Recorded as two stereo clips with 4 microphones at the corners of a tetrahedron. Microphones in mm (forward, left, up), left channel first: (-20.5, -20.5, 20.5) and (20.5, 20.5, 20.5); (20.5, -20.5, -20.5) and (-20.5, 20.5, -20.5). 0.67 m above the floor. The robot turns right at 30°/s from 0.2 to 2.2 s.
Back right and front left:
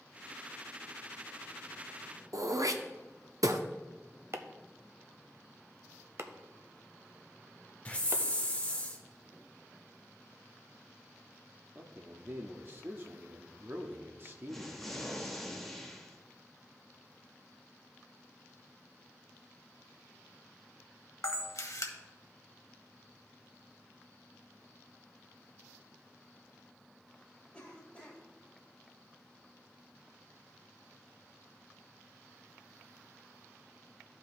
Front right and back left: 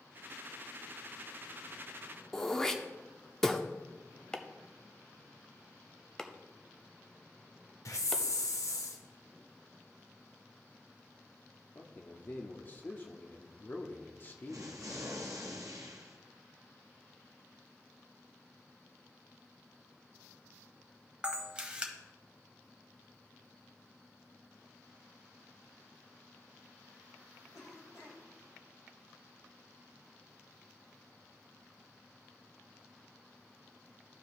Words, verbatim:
They were sizzling and grilling and steaming.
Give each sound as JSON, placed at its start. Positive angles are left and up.
{"t": 2.3, "sound": "throat clearing", "azimuth_deg": 35, "distance_m": 0.6}
{"t": 4.3, "sound": "chopping", "azimuth_deg": 30, "distance_m": 0.6}
{"t": 7.8, "sound": "a hiss", "azimuth_deg": -65, "distance_m": 0.8}
{"t": 11.8, "sound": "a man speaking", "azimuth_deg": 5, "distance_m": 0.9}
{"t": 14.5, "sound": "an explosion", "azimuth_deg": 140, "distance_m": 1.0}
{"t": 21.2, "sound": "a camera shutter", "azimuth_deg": -155, "distance_m": 1.0}
{"t": 27.5, "sound": "a cough", "azimuth_deg": -60, "distance_m": 2.5}